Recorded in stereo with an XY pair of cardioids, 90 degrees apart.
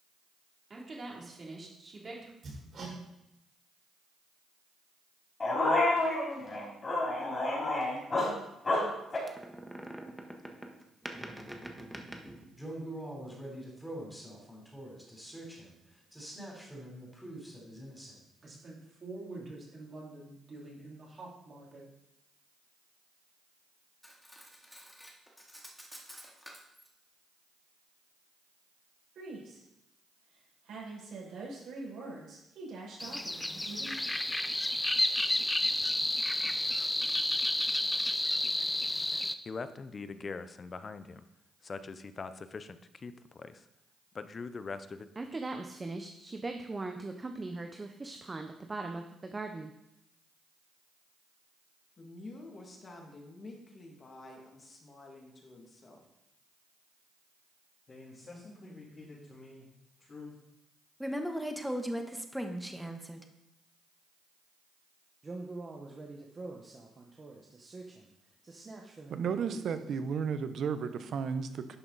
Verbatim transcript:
After that was finished, she begged. Zhongguo was ready to throw himself on Taurus to search him, to snatch from him the proofs of his innocence. I spent four winters in London dealing in the hop market. Freeze. Having said those three words, he dashed off. He left indeed a garrison behind him, such as he thought sufficient to keep the place, but drew the rest of it. After that was finished, she begged Huarn to accompany her to a fish pond at the bottom of the garden. The mule was standing meekly by and smiling to himself. They incessantly repeated to me, truth. Remember what I told you at the spring, she answered. Zhongguo was ready to throw himself on Taurus to search him, to snatch from him. But notice that the learned observer defines the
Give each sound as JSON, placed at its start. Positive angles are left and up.
{"t": 0.7, "sound": "a woman speaking", "azimuth_deg": -35, "distance_m": 3.0}
{"t": 2.4, "sound": "hammering", "azimuth_deg": -50, "distance_m": 5.0}
{"t": 5.4, "sound": "a dog barking", "azimuth_deg": 35, "distance_m": 4.5}
{"t": 9.3, "sound": "a squeak", "azimuth_deg": 0, "distance_m": 1.2}
{"t": 12.6, "sound": "a man speaking", "azimuth_deg": 10, "distance_m": 4.0}
{"t": 18.4, "sound": "a woman speaking", "azimuth_deg": -40, "distance_m": 3.5}
{"t": 24.0, "sound": "cutlery clinking", "azimuth_deg": 10, "distance_m": 1.9}
{"t": 29.1, "sound": "a woman speaking", "azimuth_deg": -65, "distance_m": 6.0}
{"t": 33.0, "sound": "a bird", "azimuth_deg": 15, "distance_m": 0.5}
{"t": 39.5, "sound": "a man speaking", "azimuth_deg": 40, "distance_m": 0.6}
{"t": 45.1, "sound": "a woman speaking", "azimuth_deg": -20, "distance_m": 0.8}
{"t": 52.0, "sound": "a woman speaking", "azimuth_deg": 40, "distance_m": 2.0}
{"t": 57.9, "sound": "a man speaking", "azimuth_deg": 45, "distance_m": 3.5}
{"t": 61.0, "sound": "a woman speaking", "azimuth_deg": 5, "distance_m": 1.3}
{"t": 65.2, "sound": "a man speaking", "azimuth_deg": -25, "distance_m": 1.3}
{"t": 69.1, "sound": "a man speaking", "azimuth_deg": -60, "distance_m": 0.8}